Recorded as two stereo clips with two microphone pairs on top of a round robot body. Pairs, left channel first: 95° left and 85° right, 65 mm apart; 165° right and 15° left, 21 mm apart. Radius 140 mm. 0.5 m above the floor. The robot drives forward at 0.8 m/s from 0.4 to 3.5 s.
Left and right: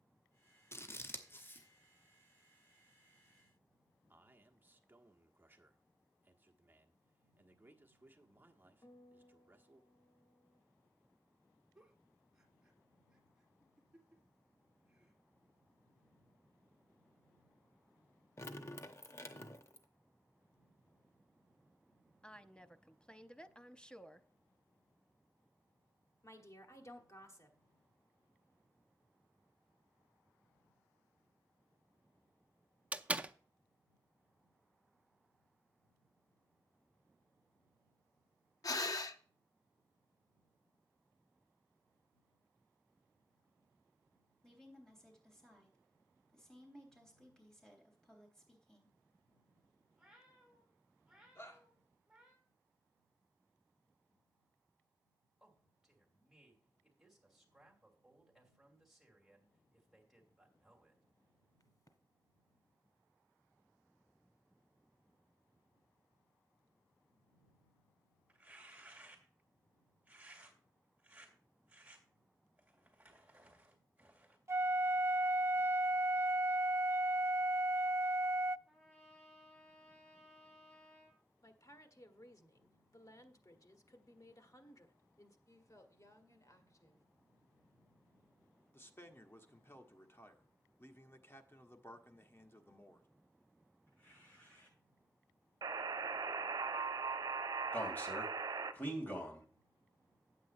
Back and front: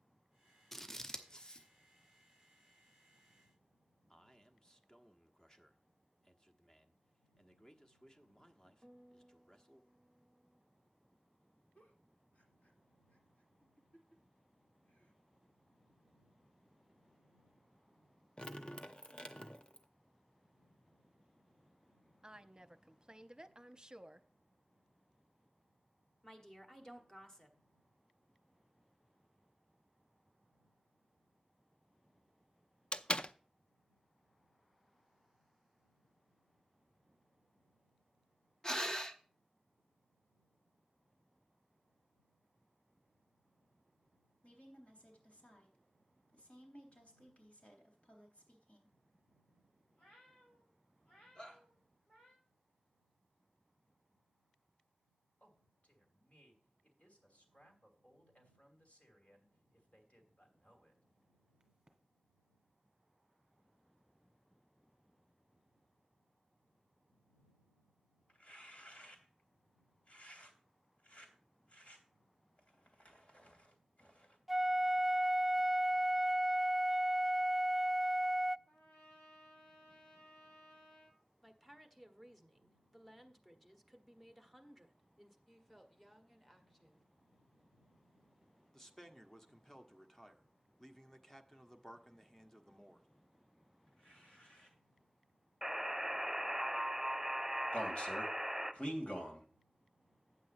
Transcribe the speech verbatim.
I am Stone Crusher, answered the man, and the greatest wish of my life is to wrestle. I never complained of it, I'm sure. My dear, I don't gossip. Leaving the message aside, the same may justly be said of public speaking. Oh, dear me, it is a scrap of old Ephraim the Syrian, if they did but know it. Of reasoning, the land bridges could be made a hundred. He felt young and active. The Spaniard was compelled to retire, leaving the captain of the bark in the hands of the Moors. Gone, sir. Clean gone.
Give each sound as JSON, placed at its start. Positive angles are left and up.
{"t": 0.7, "sound": "scissors", "azimuth_deg": 120, "distance_m": 1.1}
{"t": 4.1, "sound": "a man speaking", "azimuth_deg": -130, "distance_m": 1.3}
{"t": 8.8, "sound": "a guitar", "azimuth_deg": 100, "distance_m": 1.4}
{"t": 11.8, "sound": "a giggle", "azimuth_deg": -165, "distance_m": 1.7}
{"t": 18.4, "sound": "dripping", "azimuth_deg": 145, "distance_m": 0.7}
{"t": 22.2, "sound": "a woman speaking", "azimuth_deg": 35, "distance_m": 0.8}
{"t": 26.2, "sound": "a woman speaking", "azimuth_deg": 130, "distance_m": 1.9}
{"t": 32.9, "sound": "a door slam", "azimuth_deg": -150, "distance_m": 0.6}
{"t": 38.6, "sound": "breathing", "azimuth_deg": 130, "distance_m": 0.5}
{"t": 44.4, "sound": "a woman speaking", "azimuth_deg": 175, "distance_m": 3.5}
{"t": 50.0, "sound": "a cat meowing", "azimuth_deg": -170, "distance_m": 4.5}
{"t": 51.4, "sound": "a shout", "azimuth_deg": 140, "distance_m": 3.0}
{"t": 55.4, "sound": "a man speaking", "azimuth_deg": -170, "distance_m": 3.0}
{"t": 61.6, "sound": "a crack", "azimuth_deg": 70, "distance_m": 1.0}
{"t": 68.3, "sound": "tearing paper", "azimuth_deg": -155, "distance_m": 2.5}
{"t": 74.5, "sound": "a flute", "azimuth_deg": -75, "distance_m": 0.5}
{"t": 78.7, "sound": "a trumpet", "azimuth_deg": 170, "distance_m": 5.0}
{"t": 81.4, "sound": "a woman speaking", "azimuth_deg": 110, "distance_m": 1.3}
{"t": 85.5, "sound": "a woman speaking", "azimuth_deg": 115, "distance_m": 2.0}
{"t": 88.7, "sound": "a man speaking", "azimuth_deg": 130, "distance_m": 1.3}
{"t": 93.9, "sound": "tearing paper", "azimuth_deg": 160, "distance_m": 7.0}
{"t": 95.6, "sound": "a buzzer", "azimuth_deg": -75, "distance_m": 1.0}
{"t": 97.7, "sound": "a man speaking", "azimuth_deg": 160, "distance_m": 3.0}